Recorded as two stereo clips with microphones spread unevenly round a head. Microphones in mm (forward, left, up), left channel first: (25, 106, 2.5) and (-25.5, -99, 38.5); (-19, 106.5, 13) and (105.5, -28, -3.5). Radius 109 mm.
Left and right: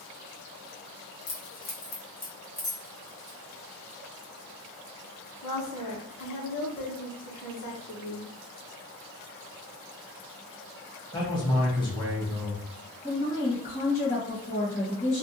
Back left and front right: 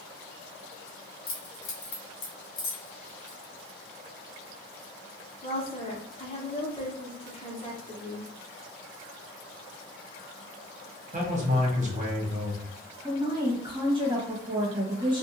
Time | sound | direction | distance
1.3 | keys jangling | 115° left | 1.0 m
5.4 | a woman speaking | 75° left | 1.0 m
11.1 | a man speaking | 5° left | 1.2 m
13.0 | a woman speaking | 20° left | 1.4 m